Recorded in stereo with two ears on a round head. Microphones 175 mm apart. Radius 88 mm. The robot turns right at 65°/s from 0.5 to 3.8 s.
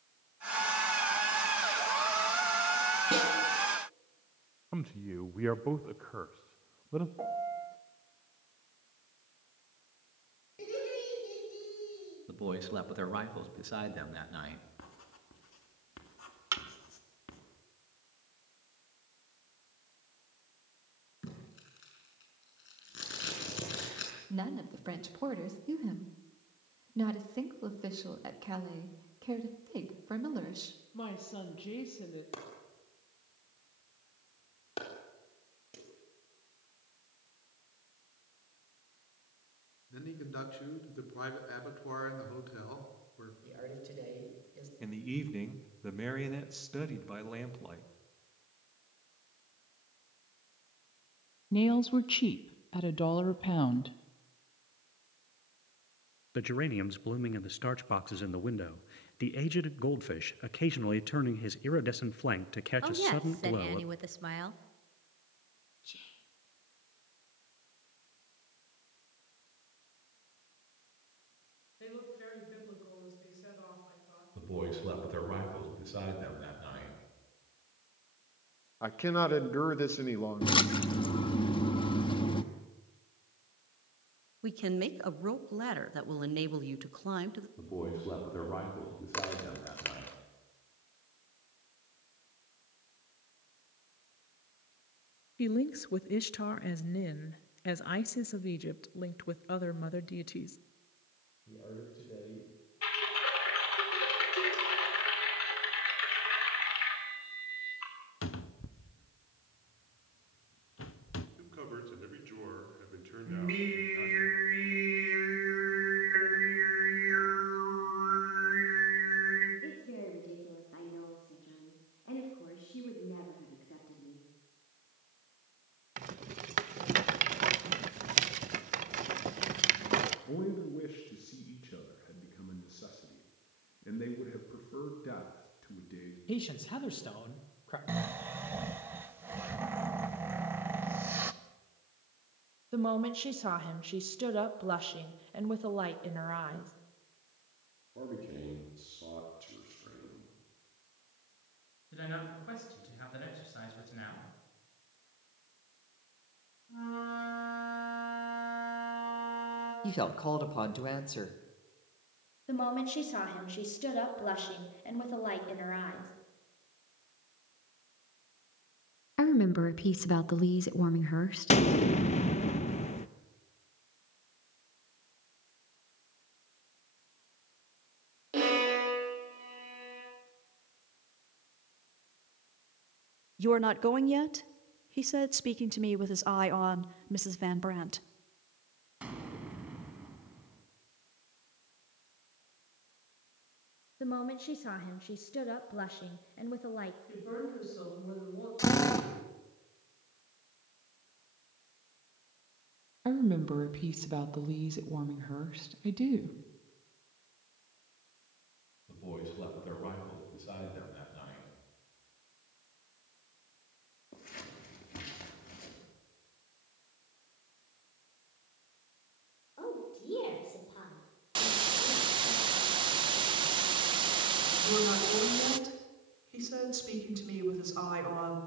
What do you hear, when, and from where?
3.1 s a snare drum: 30° right (ahead or behind), 7.5 m; by 3.3 s 15° right (ahead or behind), 7.5 m
4.7 s a man speaking: 5° right (ahead or behind), 0.6 m
7.2 s a piano: 15° right (ahead or behind), 0.8 m
10.6 s laughter: 40° left (ahead or behind), 9 m
12.3 s a man speaking: 65° right (ahead or behind), 2 m
14.8 s writing: 80° left, 2.5 m
16.5 s a thud: 15° right (ahead or behind), 1.1 m
21.2 s tape being pulled: 60° left (ahead or behind), 6 m
24.3 s a woman speaking: 20° right (ahead or behind), 2 m
30.9 s a woman speaking: 30° left (ahead or behind), 2 m
32.3 s chopping: 30° left (ahead or behind), 3.5 m
35.7 s a snare drum: 35° right (ahead or behind), 5 m
39.9 s a man speaking: 80° left, 3.5 m
43.4 s a man speaking: 50° right (ahead or behind), 5.5 m
44.8 s a man speaking: centre (ahead or behind), 1.6 m
51.5 s a woman speaking: 25° left (ahead or behind), 0.6 m
56.4 s a man speaking: 55° left (ahead or behind), 0.6 m
62.8 s a woman speaking: 60° right (ahead or behind), 1.1 m
65.8 s whispering: 85° left, 1.9 m
71.8 s a woman speaking: 60° left (ahead or behind), 7.5 m
74.3 s a man speaking: 75° right (ahead or behind), 5 m
78.8 s a man speaking: 15° left (ahead or behind), 1.3 m
80.4 s a splash: 25° left (ahead or behind), 1.0 m
84.4 s a woman speaking: 80° right, 1.1 m
87.6 s a man speaking: 15° left (ahead or behind), 3.5 m
89.1 s a crack: 10° left (ahead or behind), 2 m
95.4 s a woman speaking: 55° left (ahead or behind), 0.6 m
101.5 s a man speaking: 20° left (ahead or behind), 5 m
102.8 s typing on a keyboard: 85° left, 3.5 m
108.2 s a cupboard door: 70° left (ahead or behind), 0.8 m
111.4 s a man speaking: 55° right (ahead or behind), 5 m
113.3 s singing: 70° right (ahead or behind), 6 m
119.6 s a woman speaking: 65° left (ahead or behind), 3 m
126.0 s a rattle: 40° right (ahead or behind), 0.7 m
130.3 s a man speaking: 55° left (ahead or behind), 1.9 m
136.3 s a man speaking: 25° left (ahead or behind), 1.8 m
137.9 s snoring: 10° right (ahead or behind), 0.9 m
142.7 s a woman speaking: 30° right (ahead or behind), 1.5 m
147.9 s a man speaking: 45° right (ahead or behind), 3.5 m
151.9 s a man speaking: 60° left (ahead or behind), 7.5 m
156.7 s a flute: 90° left, 8.5 m
159.8 s a woman speaking: 25° left (ahead or behind), 1.5 m
162.5 s a woman speaking: 40° left (ahead or behind), 3 m
169.2 s a woman speaking: 70° left (ahead or behind), 0.8 m
171.5 s an explosion: 35° left (ahead or behind), 0.7 m
178.3 s a violin: 40° right (ahead or behind), 9.5 m
183.4 s a woman speaking: 35° right (ahead or behind), 0.5 m
189.0 s an explosion: 5° right (ahead or behind), 2.5 m
194.0 s a woman speaking: 45° left (ahead or behind), 0.8 m
197.1 s a woman speaking: 50° left (ahead or behind), 9.5 m
198.6 s a drill: 15° left (ahead or behind), 1.3 m
203.1 s a woman speaking: 25° right (ahead or behind), 1.5 m
208.9 s a man speaking: 45° left (ahead or behind), 8.5 m
214.1 s scissors: 45° left (ahead or behind), 4 m
219.6 s a woman speaking: 25° left (ahead or behind), 6.5 m
221.3 s a hiss: 25° right (ahead or behind), 0.7 m
224.6 s a woman speaking: 75° right (ahead or behind), 7.5 m